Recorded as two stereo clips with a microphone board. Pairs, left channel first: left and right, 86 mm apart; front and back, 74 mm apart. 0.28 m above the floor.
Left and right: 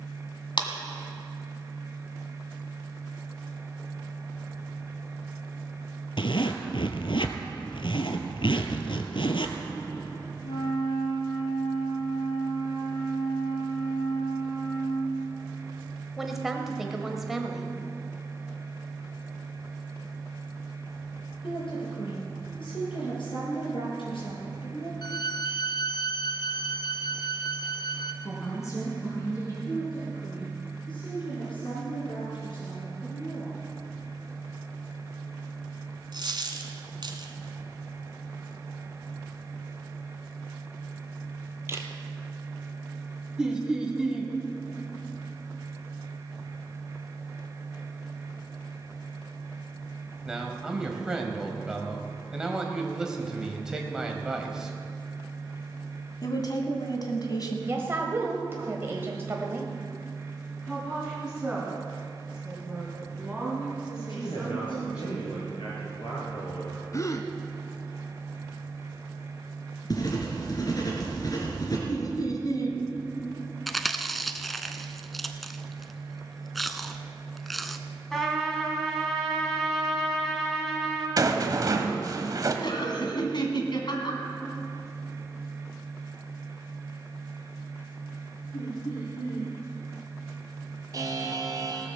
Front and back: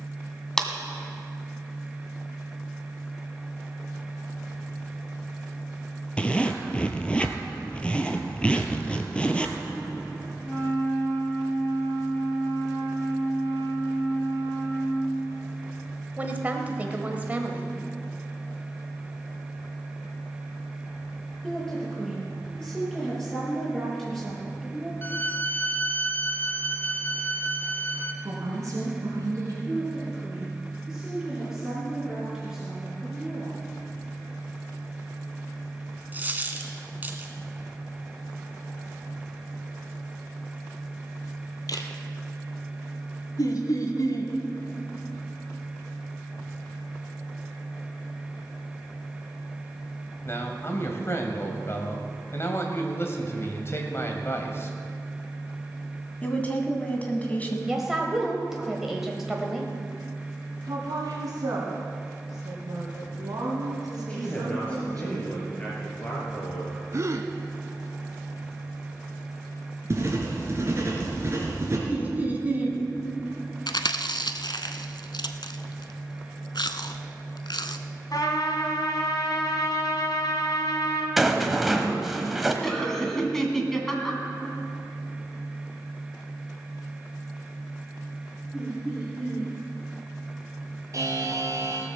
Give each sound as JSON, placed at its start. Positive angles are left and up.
{"t": 0.6, "sound": "a clap", "azimuth_deg": 80, "distance_m": 1.6}
{"t": 6.2, "sound": "a zipper", "azimuth_deg": 75, "distance_m": 1.1}
{"t": 10.4, "sound": "a flute", "azimuth_deg": 60, "distance_m": 2.5}
{"t": 16.2, "sound": "a woman speaking", "azimuth_deg": -170, "distance_m": 1.4}
{"t": 21.4, "sound": "a woman speaking", "azimuth_deg": 80, "distance_m": 6.0}
{"t": 25.0, "sound": "a violin", "azimuth_deg": 60, "distance_m": 1.0}
{"t": 28.2, "sound": "a woman speaking", "azimuth_deg": 140, "distance_m": 3.5}
{"t": 29.7, "sound": "a woman speaking", "azimuth_deg": 100, "distance_m": 4.0}
{"t": 36.1, "sound": "a dropped coin", "azimuth_deg": -115, "distance_m": 1.3}
{"t": 41.7, "sound": "a camera shutter", "azimuth_deg": -30, "distance_m": 1.3}
{"t": 43.4, "sound": "laughter", "azimuth_deg": -10, "distance_m": 1.7}
{"t": 50.2, "sound": "a man speaking", "azimuth_deg": -15, "distance_m": 1.7}
{"t": 56.2, "sound": "a woman speaking", "azimuth_deg": 65, "distance_m": 2.0}
{"t": 57.7, "sound": "a woman speaking", "azimuth_deg": -100, "distance_m": 1.3}
{"t": 60.6, "sound": "a woman speaking", "azimuth_deg": -170, "distance_m": 2.5}
{"t": 64.1, "sound": "a man speaking", "azimuth_deg": 75, "distance_m": 5.0}
{"t": 66.9, "sound": "a gasp", "azimuth_deg": 135, "distance_m": 1.0}
{"t": 69.9, "sound": "writing", "azimuth_deg": 130, "distance_m": 3.0}
{"t": 71.9, "sound": "laughter", "azimuth_deg": 115, "distance_m": 1.9}
{"t": 73.7, "sound": "chewing", "azimuth_deg": 0, "distance_m": 0.7}
{"t": 78.1, "sound": "a trumpet", "azimuth_deg": 0, "distance_m": 2.5}
{"t": 81.2, "sound": "a rattle", "azimuth_deg": -95, "distance_m": 1.2}
{"t": 82.6, "sound": "laughter", "azimuth_deg": 85, "distance_m": 2.5}
{"t": 88.5, "sound": "laughter", "azimuth_deg": 80, "distance_m": 5.5}
{"t": 90.9, "sound": "a buzzer", "azimuth_deg": -135, "distance_m": 1.8}